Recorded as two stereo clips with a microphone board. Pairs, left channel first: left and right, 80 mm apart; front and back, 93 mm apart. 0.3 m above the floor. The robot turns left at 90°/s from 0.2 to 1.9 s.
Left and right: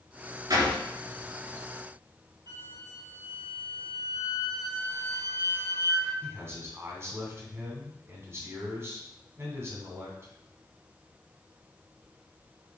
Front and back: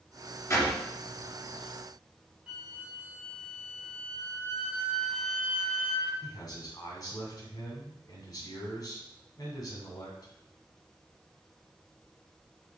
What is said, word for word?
He has his eyes left to him, and his ears, and his intellect.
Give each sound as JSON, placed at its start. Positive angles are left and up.
{"t": 0.5, "sound": "a door slam", "azimuth_deg": -55, "distance_m": 2.5}
{"t": 2.5, "sound": "a flute", "azimuth_deg": -105, "distance_m": 2.5}
{"t": 6.2, "sound": "a man speaking", "azimuth_deg": -40, "distance_m": 2.5}